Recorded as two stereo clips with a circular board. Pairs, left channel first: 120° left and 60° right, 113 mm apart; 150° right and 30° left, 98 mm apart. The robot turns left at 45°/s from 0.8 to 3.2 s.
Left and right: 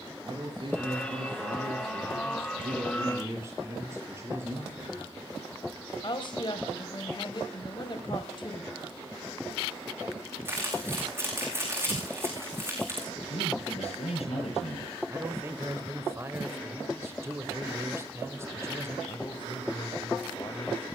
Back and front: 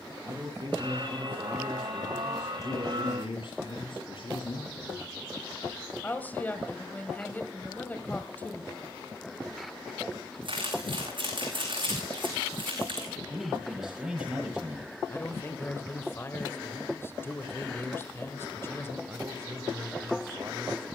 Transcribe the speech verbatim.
I'll see after the rain. I'll get the weathercock too. I don't think there's been fire in two or three years past, but she doesn't go through the fire.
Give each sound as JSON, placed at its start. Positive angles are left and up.
{"t": 0.2, "sound": "a man speaking", "azimuth_deg": -20, "distance_m": 7.5}
{"t": 6.0, "sound": "a woman speaking", "azimuth_deg": 145, "distance_m": 2.0}
{"t": 10.4, "sound": "crumpling", "azimuth_deg": 5, "distance_m": 6.0}
{"t": 13.3, "sound": "a man speaking", "azimuth_deg": 115, "distance_m": 9.0}
{"t": 15.1, "sound": "a man speaking", "azimuth_deg": -110, "distance_m": 1.6}
{"t": 19.1, "sound": "a man speaking", "azimuth_deg": 90, "distance_m": 1.8}